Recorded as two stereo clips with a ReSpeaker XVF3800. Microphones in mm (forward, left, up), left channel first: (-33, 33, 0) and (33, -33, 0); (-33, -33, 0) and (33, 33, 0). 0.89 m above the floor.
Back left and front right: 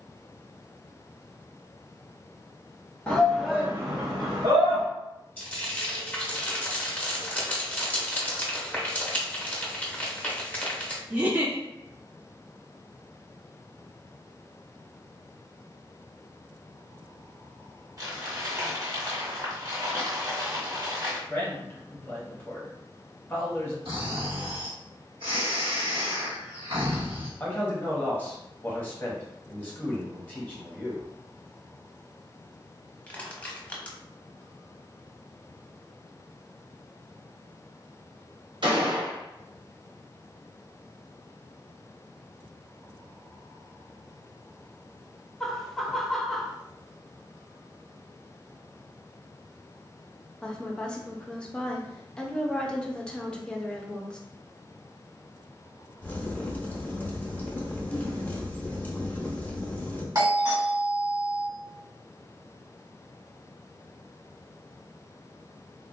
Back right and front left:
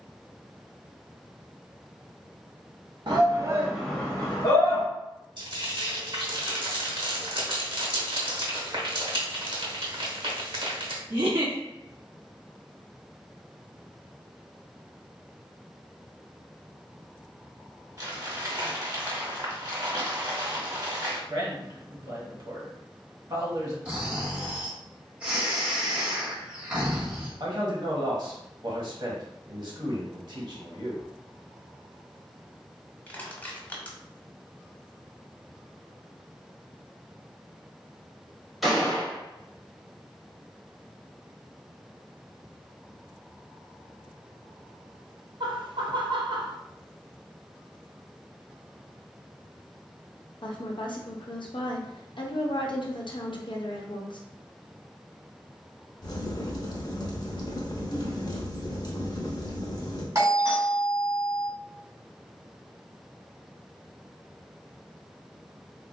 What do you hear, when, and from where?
3.1 s a shout: 60° left, 0.8 m; by 4.8 s 90° right, 1.2 m
5.4 s frying: 65° left, 0.9 m
11.1 s a giggle: 25° left, 1.2 m
18.0 s crumpling: straight ahead, 1.5 m
21.3 s a man speaking: 75° left, 1.2 m
23.9 s snoring: 30° right, 1.1 m
27.4 s a man speaking: 70° left, 1.1 m
33.1 s crushing: 175° right, 0.7 m
38.6 s a gunshot: 45° right, 1.3 m
45.4 s laughter: 50° left, 0.5 m
50.4 s a woman speaking: 145° right, 0.6 m
56.0 s a crack: 160° right, 0.6 m
60.1 s a doorbell: straight ahead, 1.8 m